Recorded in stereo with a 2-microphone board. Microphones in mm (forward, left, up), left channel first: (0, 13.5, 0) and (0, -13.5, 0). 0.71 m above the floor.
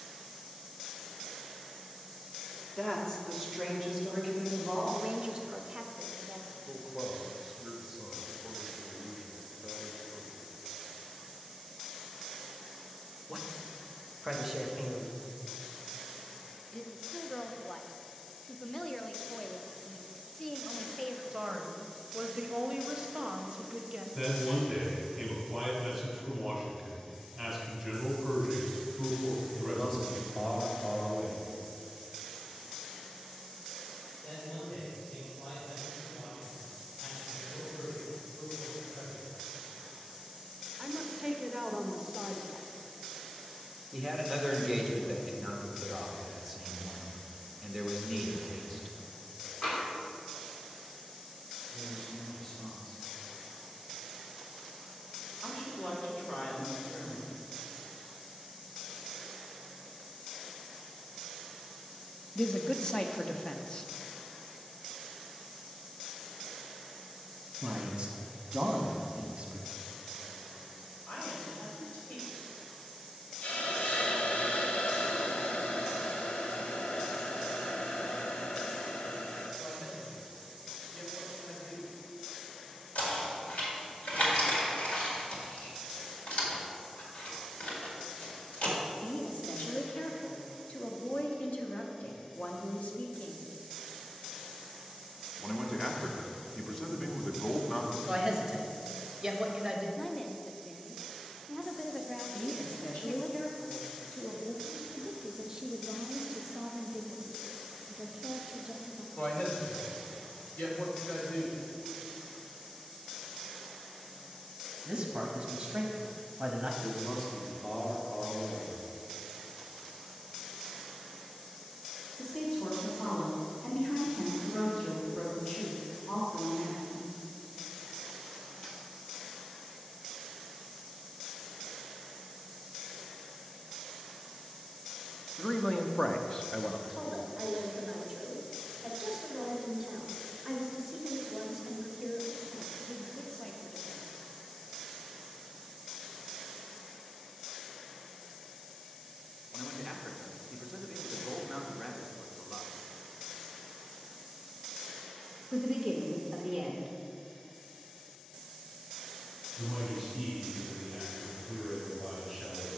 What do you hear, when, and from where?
2.8 s a woman speaking: 30° left (ahead or behind), 1.1 m; by 4.8 s 5° left (ahead or behind), 2.5 m
4.9 s a woman speaking: 25° right (ahead or behind), 0.5 m
6.7 s a man speaking: centre (ahead or behind), 0.9 m
13.3 s a man speaking: 5° right (ahead or behind), 0.9 m
16.7 s a woman speaking: 20° left (ahead or behind), 0.6 m
21.3 s a woman speaking: 30° right (ahead or behind), 0.7 m
24.1 s a man speaking: 5° left (ahead or behind), 2 m
29.5 s a man speaking: 15° left (ahead or behind), 3 m
34.2 s a man speaking: 75° left (ahead or behind), 2.5 m
40.8 s a woman speaking: 10° right (ahead or behind), 0.8 m
43.9 s a man speaking: 5° left (ahead or behind), 1.0 m
49.6 s tapping: 45° left (ahead or behind), 2.5 m
51.7 s a man speaking: 20° left (ahead or behind), 1.3 m
55.4 s a woman speaking: 45° left (ahead or behind), 2 m
62.4 s a man speaking: 30° left (ahead or behind), 0.5 m
67.6 s a man speaking: 35° right (ahead or behind), 0.8 m
71.1 s a woman speaking: 65° left (ahead or behind), 2.5 m
73.4 s a hiss: 75° left (ahead or behind), 0.7 m
79.6 s a man speaking: 45° left (ahead or behind), 2 m
83.0 s knocking: 60° left (ahead or behind), 1.7 m
89.0 s a woman speaking: 60° left (ahead or behind), 0.8 m
95.4 s a man speaking: 20° left (ahead or behind), 1.0 m
98.1 s a man speaking: 15° right (ahead or behind), 0.9 m
100.0 s a woman speaking: 15° left (ahead or behind), 0.7 m
102.3 s a woman speaking: 50° left (ahead or behind), 0.7 m
104.6 s a woman speaking: 25° right (ahead or behind), 0.7 m
109.2 s a man speaking: 65° left (ahead or behind), 1.8 m
114.8 s a man speaking: 25° right (ahead or behind), 0.8 m
116.8 s a man speaking: 20° left (ahead or behind), 1.0 m
122.2 s a woman speaking: 50° left (ahead or behind), 1.5 m
128.6 s a dropped coin: 25° left (ahead or behind), 3 m
135.4 s a man speaking: 25° left (ahead or behind), 0.5 m
136.9 s a woman speaking: centre (ahead or behind), 1.2 m
142.8 s a man speaking: 30° left (ahead or behind), 0.9 m
149.5 s a man speaking: centre (ahead or behind), 0.7 m
155.5 s a woman speaking: centre (ahead or behind), 0.7 m
159.6 s a man speaking: 5° left (ahead or behind), 1.8 m